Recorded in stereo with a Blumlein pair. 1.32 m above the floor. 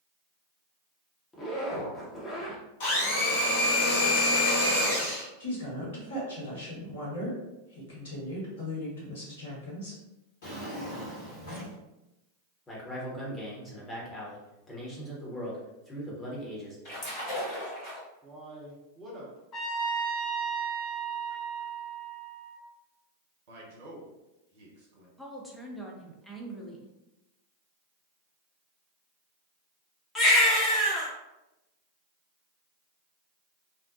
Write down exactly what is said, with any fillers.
"She's gone out to fetch it, I shouldn't wonder," he continued, alluding to Missus Jenkins. Like rival gun gangs in a back alley, the nations of the world, through the bloody ages, Why, what a... By Jove, he exclaimed. Paul turned on him angrily.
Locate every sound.
1.3 s a zipper: 15° left, 0.9 m
2.8 s a blender: 50° left, 1.0 m
5.4 s a woman speaking: 60° left, 1.2 m
10.4 s a drawer: 50° left, 1.3 m
12.7 s a man speaking: 15° left, 1.0 m
16.9 s a splash: 40° left, 1.6 m
18.2 s a man speaking: 5° right, 0.9 m
19.5 s a trumpet: 30° left, 0.6 m
23.5 s a man speaking: 55° right, 1.0 m
25.2 s a woman speaking: straight ahead, 0.6 m
30.1 s a baby crying: 25° left, 0.9 m